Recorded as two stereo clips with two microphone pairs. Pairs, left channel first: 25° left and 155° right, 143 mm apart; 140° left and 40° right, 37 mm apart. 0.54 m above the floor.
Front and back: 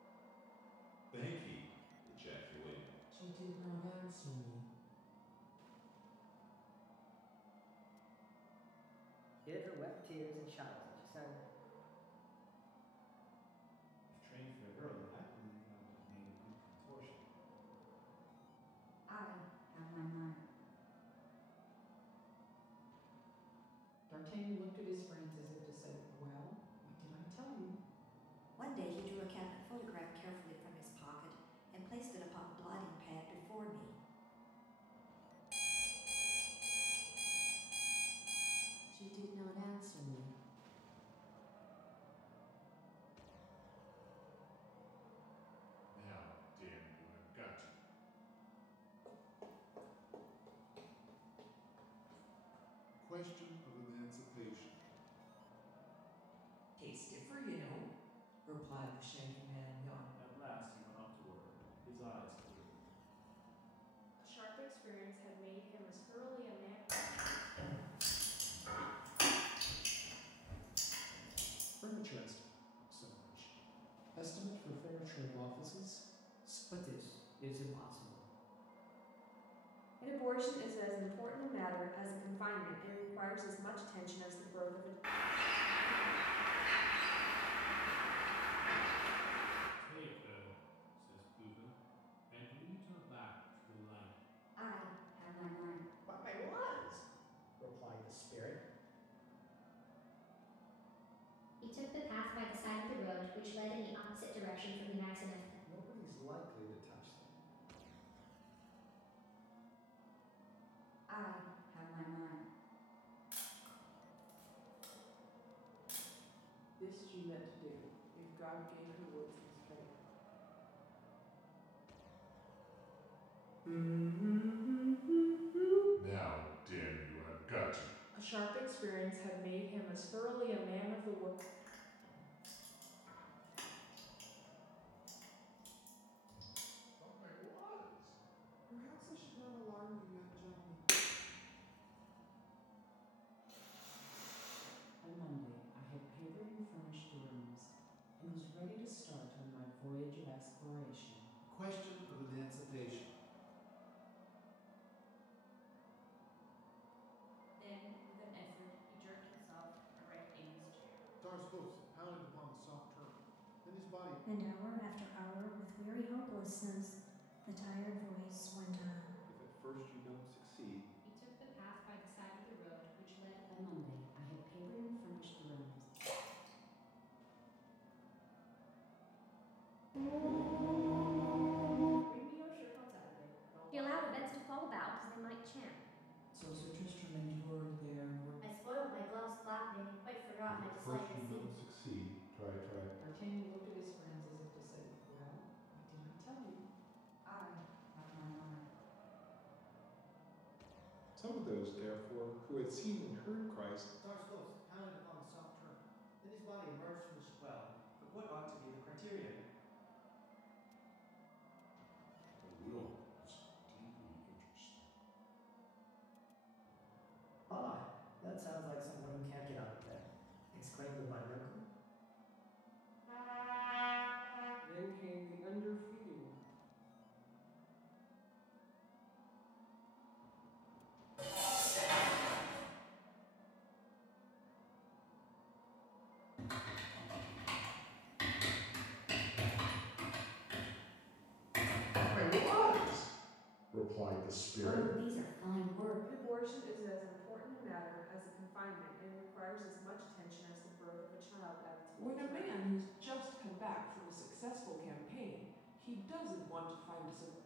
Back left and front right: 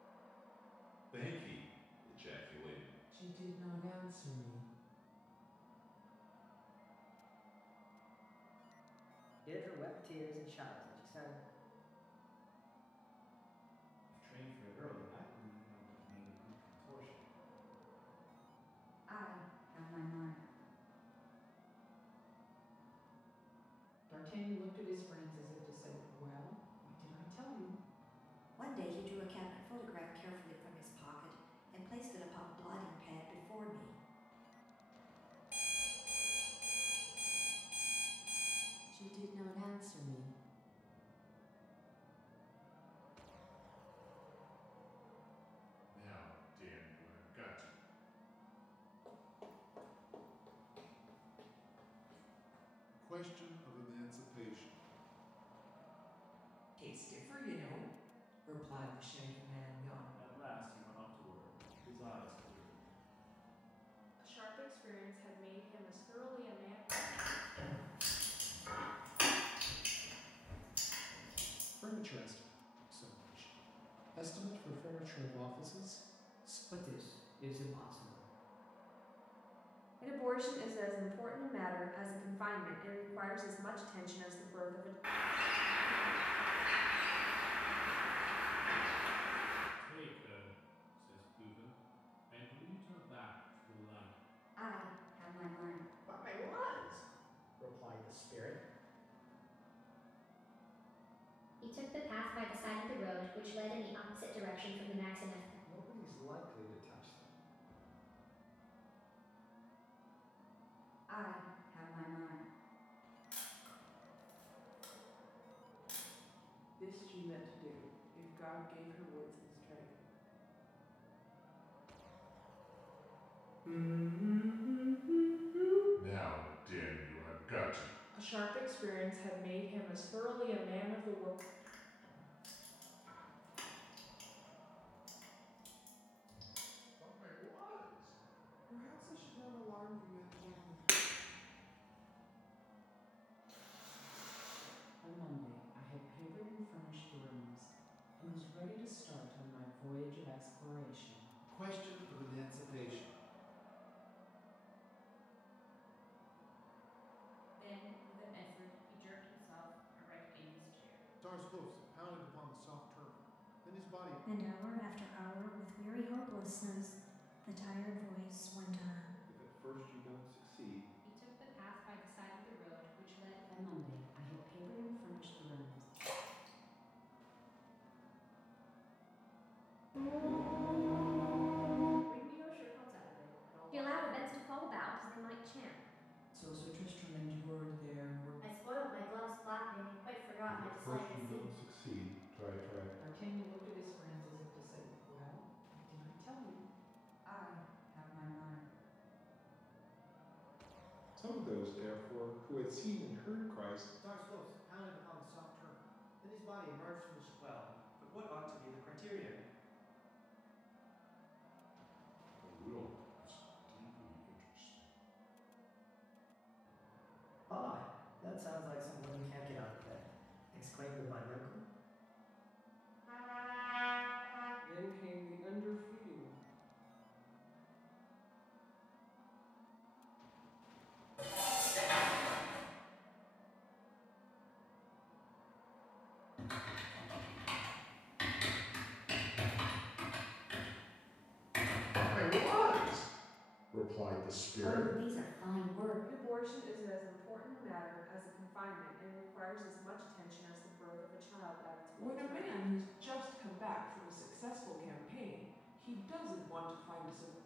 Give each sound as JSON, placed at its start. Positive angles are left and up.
{"t": 1.1, "sound": "a man speaking", "azimuth_deg": 0, "distance_m": 1.1}
{"t": 3.1, "sound": "a woman speaking", "azimuth_deg": -20, "distance_m": 1.8}
{"t": 9.5, "sound": "a man speaking", "azimuth_deg": 150, "distance_m": 0.6}
{"t": 14.1, "sound": "a man speaking", "azimuth_deg": -5, "distance_m": 1.2}
{"t": 19.1, "sound": "a woman speaking", "azimuth_deg": 25, "distance_m": 1.5}
{"t": 24.1, "sound": "a woman speaking", "azimuth_deg": 100, "distance_m": 1.9}
{"t": 28.6, "sound": "a woman speaking", "azimuth_deg": 115, "distance_m": 1.0}
{"t": 35.5, "sound": "an alarm clock", "azimuth_deg": -70, "distance_m": 1.0}
{"t": 38.9, "sound": "a woman speaking", "azimuth_deg": 45, "distance_m": 0.6}
{"t": 45.9, "sound": "a man speaking", "azimuth_deg": 55, "distance_m": 1.8}
{"t": 49.0, "sound": "footsteps", "azimuth_deg": -100, "distance_m": 0.7}
{"t": 52.9, "sound": "a man speaking", "azimuth_deg": 35, "distance_m": 0.6}
{"t": 56.8, "sound": "a woman speaking", "azimuth_deg": -105, "distance_m": 0.9}
{"t": 60.2, "sound": "a man speaking", "azimuth_deg": 95, "distance_m": 1.5}
{"t": 64.2, "sound": "a woman speaking", "azimuth_deg": -15, "distance_m": 1.1}
{"t": 66.9, "sound": "crushing", "azimuth_deg": -15, "distance_m": 1.9}
{"t": 71.8, "sound": "a man speaking", "azimuth_deg": 50, "distance_m": 0.7}
{"t": 76.7, "sound": "a man speaking", "azimuth_deg": -35, "distance_m": 0.8}
{"t": 80.0, "sound": "a woman speaking", "azimuth_deg": 25, "distance_m": 0.8}
{"t": 85.0, "sound": "a bird", "azimuth_deg": -75, "distance_m": 0.7}
{"t": 89.8, "sound": "a man speaking", "azimuth_deg": 80, "distance_m": 2.0}
{"t": 94.6, "sound": "a woman speaking", "azimuth_deg": 70, "distance_m": 1.6}
{"t": 96.1, "sound": "a man speaking", "azimuth_deg": -10, "distance_m": 1.7}
{"t": 101.6, "sound": "a woman speaking", "azimuth_deg": -5, "distance_m": 1.6}
{"t": 105.7, "sound": "a man speaking", "azimuth_deg": 150, "distance_m": 0.9}
{"t": 111.1, "sound": "a woman speaking", "azimuth_deg": 115, "distance_m": 1.5}
{"t": 113.3, "sound": "a camera shutter", "azimuth_deg": 145, "distance_m": 1.0}
{"t": 116.8, "sound": "a woman speaking", "azimuth_deg": 85, "distance_m": 1.1}
{"t": 123.7, "sound": "singing", "azimuth_deg": -50, "distance_m": 0.8}
{"t": 126.0, "sound": "a man speaking", "azimuth_deg": 125, "distance_m": 1.5}
{"t": 128.1, "sound": "a woman speaking", "azimuth_deg": -95, "distance_m": 1.0}
{"t": 131.4, "sound": "crushing", "azimuth_deg": 90, "distance_m": 1.2}
{"t": 137.0, "sound": "a man speaking", "azimuth_deg": 0, "distance_m": 1.9}
{"t": 138.7, "sound": "a woman speaking", "azimuth_deg": 105, "distance_m": 1.8}
{"t": 140.9, "sound": "breaking glass", "azimuth_deg": -30, "distance_m": 0.6}
{"t": 143.4, "sound": "a whoosh", "azimuth_deg": 30, "distance_m": 0.8}
{"t": 145.0, "sound": "a woman speaking", "azimuth_deg": 70, "distance_m": 1.9}
{"t": 151.4, "sound": "a man speaking", "azimuth_deg": 115, "distance_m": 2.0}
{"t": 157.6, "sound": "a woman speaking", "azimuth_deg": 130, "distance_m": 1.4}
{"t": 161.2, "sound": "a man speaking", "azimuth_deg": 60, "distance_m": 0.6}
{"t": 164.3, "sound": "a woman speaking", "azimuth_deg": 80, "distance_m": 0.8}
{"t": 169.3, "sound": "a man speaking", "azimuth_deg": -75, "distance_m": 0.8}
{"t": 171.0, "sound": "a woman speaking", "azimuth_deg": 0, "distance_m": 1.3}
{"t": 173.5, "sound": "a woman speaking", "azimuth_deg": 5, "distance_m": 0.9}
{"t": 175.9, "sound": "a splash", "azimuth_deg": 10, "distance_m": 0.8}
{"t": 179.9, "sound": "singing", "azimuth_deg": 115, "distance_m": 2.0}
{"t": 182.1, "sound": "a woman speaking", "azimuth_deg": -145, "distance_m": 0.9}
{"t": 183.7, "sound": "a woman speaking", "azimuth_deg": -65, "distance_m": 0.7}
{"t": 186.3, "sound": "a woman speaking", "azimuth_deg": -145, "distance_m": 1.0}
{"t": 188.4, "sound": "a woman speaking", "azimuth_deg": 120, "distance_m": 1.9}
{"t": 190.5, "sound": "a man speaking", "azimuth_deg": -100, "distance_m": 1.2}
{"t": 193.0, "sound": "a woman speaking", "azimuth_deg": -35, "distance_m": 1.2}
{"t": 197.2, "sound": "a woman speaking", "azimuth_deg": -105, "distance_m": 1.5}
{"t": 201.2, "sound": "a man speaking", "azimuth_deg": -70, "distance_m": 0.9}
{"t": 204.0, "sound": "a man speaking", "azimuth_deg": 80, "distance_m": 1.7}
{"t": 207.4, "sound": "a man speaking", "azimuth_deg": -145, "distance_m": 1.1}
{"t": 212.4, "sound": "a man speaking", "azimuth_deg": -5, "distance_m": 0.9}
{"t": 217.5, "sound": "a man speaking", "azimuth_deg": 80, "distance_m": 1.4}
{"t": 223.1, "sound": "a trumpet", "azimuth_deg": 70, "distance_m": 1.8}
{"t": 224.6, "sound": "a woman speaking", "azimuth_deg": -85, "distance_m": 1.0}
{"t": 231.2, "sound": "dishes clattering", "azimuth_deg": 130, "distance_m": 1.1}
{"t": 236.4, "sound": "typing on a keyboard", "azimuth_deg": 90, "distance_m": 1.2}
{"t": 241.9, "sound": "a man speaking", "azimuth_deg": -120, "distance_m": 1.0}
{"t": 244.6, "sound": "a woman speaking", "azimuth_deg": 55, "distance_m": 1.6}
{"t": 246.0, "sound": "a woman speaking", "azimuth_deg": 100, "distance_m": 1.2}
{"t": 252.0, "sound": "a woman speaking", "azimuth_deg": -80, "distance_m": 1.2}